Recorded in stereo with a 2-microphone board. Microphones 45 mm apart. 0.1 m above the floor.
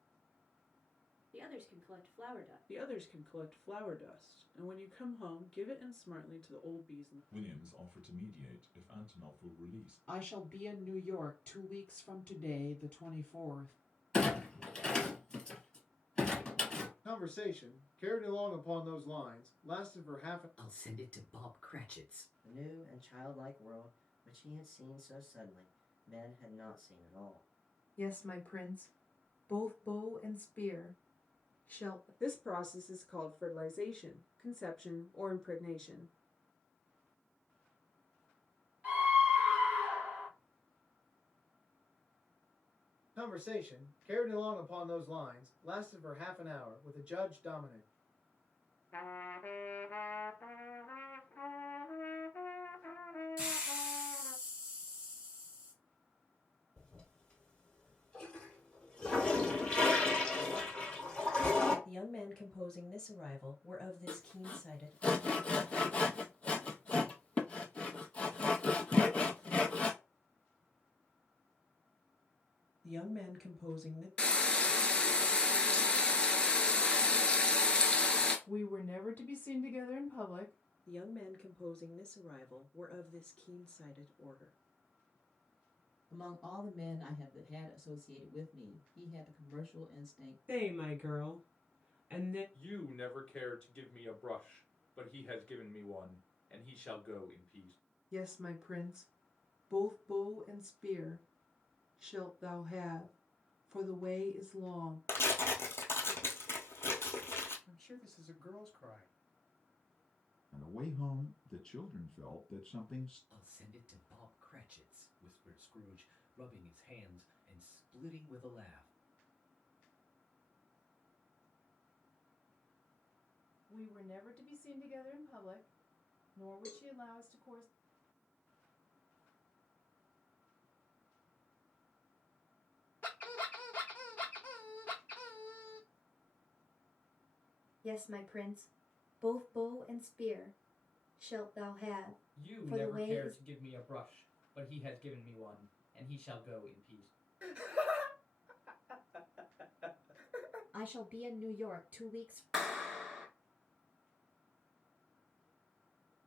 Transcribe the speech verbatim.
The others can collect flower dust. The others can collect flower dust, and when you come home, give it in smartly to the old bees in the... Williams offered to mediate if Antonov will release. I shall be in New York two weeks from today, the twenty-fourth. Conversation, carried along upon those lines, lasted for half an... I'll send it to Bob Cratchit's. The new and childlike world, which he had seen so suddenly, men had not seen at all. Yes, my prince, both bow and spear shall... This process is called fertilization, conception, or impregnation. Conversation, carried along upon those lines, lasted for half an hour, with the judge dominant. The young men composing this arrival were of this keen-sighted... The young men composing the... We were never to be seen together in public. The young men composing this arrival were of this keen-sighted order. Among all the men I have had associated with me, he had the commercial instinct. Hey, my girl. And then... You never cared to give me a brush, but he has given me one, and he shall go in peace. Yes, my prince, both bow and spear shalt thou have, for the way is long. I'm sure this is a girl's cry. On the way home, the children felt that something's... I'll send it to Bob Cratchit's, whispered Scrooge, rubbing his hands and splitting with a laugh. We were never to be seen together in public, nor would she allow us to course... Yes, my prince, both bow and spear shalt thou have. You never cared is... to give me a brush, but he has given me one, and he shall go in peace. I shall be in New York two weeks...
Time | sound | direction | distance
1.3 | a woman speaking | 20° right (ahead or behind) | 1.3 m
2.7 | a woman speaking | 10° left (ahead or behind) | 1.4 m
7.3 | a man speaking | 30° right (ahead or behind) | 1.5 m
10.1 | a woman speaking | 20° left (ahead or behind) | 2 m
14.1 | a clunk | 15° left (ahead or behind) | 2 m
17.1 | a man speaking | 20° left (ahead or behind) | 1.3 m
20.6 | a man speaking | 25° left (ahead or behind) | 1.4 m
22.4 | a man speaking | 5° left (ahead or behind) | 1.6 m
28.0 | a woman speaking | 35° left (ahead or behind) | 1.4 m
32.2 | a woman speaking | 10° left (ahead or behind) | 1.5 m
38.8 | a scream | 35° right (ahead or behind) | 2 m
43.2 | a man speaking | 20° right (ahead or behind) | 1.7 m
48.9 | a trumpet | 45° left (ahead or behind) | 0.5 m
53.4 | a hiss | 20° right (ahead or behind) | 1.6 m
56.8 | a toilet flushing | 20° left (ahead or behind) | 1.4 m
61.9 | a woman speaking | 15° left (ahead or behind) | 1.9 m
64.1 | sawing | 25° left (ahead or behind) | 0.7 m
68.9 | a thud | centre (ahead or behind) | 0.6 m
72.8 | a woman speaking | 5° right (ahead or behind) | 1.6 m
74.2 | frying | 20° left (ahead or behind) | 0.7 m
78.5 | a woman speaking | 40° left (ahead or behind) | 1.6 m
80.9 | a woman speaking | 20° left (ahead or behind) | 1.2 m
86.1 | a woman speaking | centre (ahead or behind) | 1.9 m
90.5 | a woman speaking | 40° right (ahead or behind) | 2 m
92.5 | a man speaking | 20° left (ahead or behind) | 1.6 m
98.1 | a woman speaking | 15° right (ahead or behind) | 1.2 m
105.1 | tearing paper | 65° left (ahead or behind) | 0.9 m
107.7 | a man speaking | 5° left (ahead or behind) | 1.8 m
110.5 | a man speaking | 15° left (ahead or behind) | 2 m
113.3 | a man speaking | 30° right (ahead or behind) | 1.9 m
123.7 | a woman speaking | 20° left (ahead or behind) | 1.3 m
126.7 | a cowbell | 20° left (ahead or behind) | 0.7 m
133.0 | a squeak | 40° left (ahead or behind) | 0.9 m
137.8 | a woman speaking | 20° right (ahead or behind) | 1.6 m
142.4 | a man speaking | 20° left (ahead or behind) | 1.8 m
147.4 | laughter | 30° right (ahead or behind) | 1.8 m
150.7 | a woman speaking | 35° right (ahead or behind) | 2 m
152.5 | a clap | 10° right (ahead or behind) | 1.3 m